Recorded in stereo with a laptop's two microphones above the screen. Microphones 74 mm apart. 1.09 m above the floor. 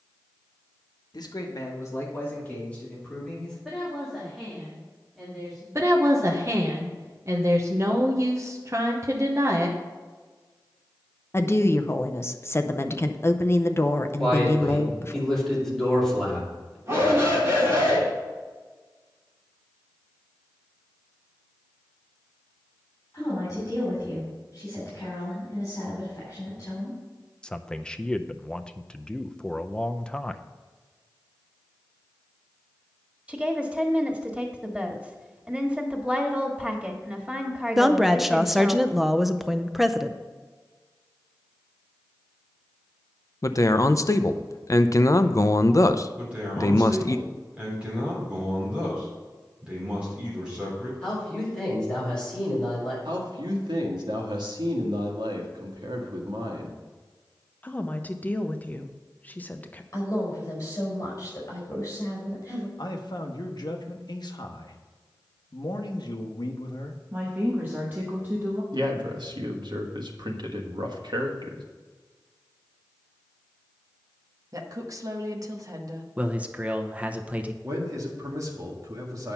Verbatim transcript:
This great man was likewise engaged in improving his But I was a hand, and there's but I was a hand, and there's no use trying to deny it. "Adieu, your Holiness," said the mendicant, opening the door and bending low Quietly, he before lifted the door flap. "I don't like to deal with you," she said to Caroline in a sad but affectionate tone. Something she had been wanting to do for a long time. She gave us ten minutes to take to the boats, and then sent the blighted old packet and a fine cargo John of good Bradshaw, things Sergeant home. at Law, was appointed president. But they are unstable, and cannot go on thus. But they are They must eat. unstable, and cannot go on thus. They must either separate. How few things thou hast seen in thy life. How few things thou hast seen in thy life compared with mine. "How am I to deal with you?" she said to Caroline. "I long for them so much that I grow sad whenever I have found your judgment ace high. Mornings you will read with her." "My fingers are tickled to delight." The address, you observe, is printed in rough characters. "That cooks slowly until tender." "Well, his grill has a plating." When is it permissible to emphasize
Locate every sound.
1.1 s a man speaking: 65° left (ahead or behind), 1.3 m; by 3.5 s 10° left (ahead or behind), 3.5 m
3.6 s a woman speaking: 5° right (ahead or behind), 1.9 m
5.8 s a woman speaking: 40° right (ahead or behind), 0.9 m
11.3 s a woman speaking: 35° left (ahead or behind), 0.6 m
14.2 s a man speaking: 5° left (ahead or behind), 2.5 m
16.9 s a shout: 35° right (ahead or behind), 3.5 m
23.1 s a woman speaking: 45° left (ahead or behind), 3.5 m
27.4 s a man speaking: 10° left (ahead or behind), 0.5 m
33.3 s a woman speaking: 15° right (ahead or behind), 1.6 m
37.8 s a woman speaking: 5° right (ahead or behind), 0.6 m
43.4 s a man speaking: 45° left (ahead or behind), 0.5 m
46.2 s a man speaking: 15° right (ahead or behind), 3.5 m
51.0 s a man speaking: 15° left (ahead or behind), 4.5 m
53.0 s a man speaking: 90° right, 1.7 m
57.6 s a woman speaking: 20° left (ahead or behind), 0.7 m
59.9 s a man speaking: 40° left (ahead or behind), 4.5 m
62.8 s a man speaking: 70° left (ahead or behind), 1.0 m
67.1 s a woman speaking: 25° right (ahead or behind), 1.0 m
68.7 s a man speaking: 80° right, 1.4 m
74.5 s a woman speaking: 50° right (ahead or behind), 1.0 m
76.2 s a man speaking: 20° right (ahead or behind), 0.9 m
77.6 s a man speaking: 50° right (ahead or behind), 1.7 m